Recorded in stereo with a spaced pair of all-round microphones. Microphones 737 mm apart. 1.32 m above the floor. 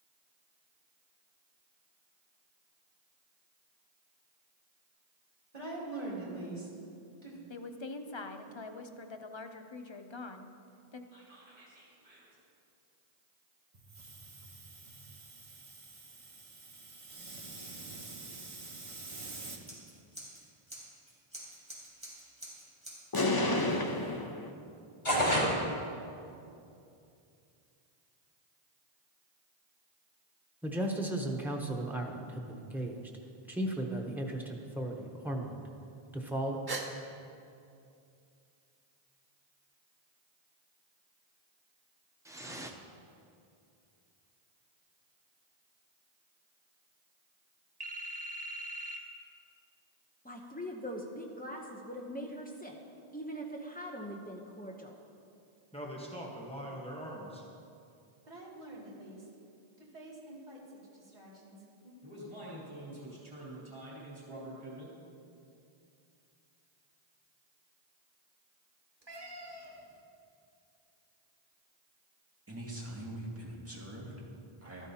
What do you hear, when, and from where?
5.5 s a woman speaking: 60° right (ahead or behind), 3.5 m
7.5 s a woman speaking: 40° left (ahead or behind), 0.7 m
11.1 s whispering: 85° right, 4 m
13.7 s a hiss: 45° right (ahead or behind), 1.1 m
19.7 s scissors: 10° right (ahead or behind), 3 m
23.1 s an explosion: 35° left (ahead or behind), 0.6 m
25.1 s tearing paper: 60° left (ahead or behind), 2.5 m
30.6 s a man speaking: 5° right (ahead or behind), 0.9 m
36.7 s a gasp: 30° right (ahead or behind), 1.1 m
42.2 s dripping: 5° right (ahead or behind), 0.7 m
47.8 s a phone ringing: 30° right (ahead or behind), 1.0 m
50.2 s a woman speaking: 10° left (ahead or behind), 0.7 m
55.7 s a man speaking: 10° left (ahead or behind), 1.1 m
58.3 s a woman speaking: 85° right, 2.5 m
62.0 s a man speaking: 55° right (ahead or behind), 3.5 m
69.0 s a cat meowing: 35° right (ahead or behind), 1.6 m
72.5 s a man speaking: 20° right (ahead or behind), 2 m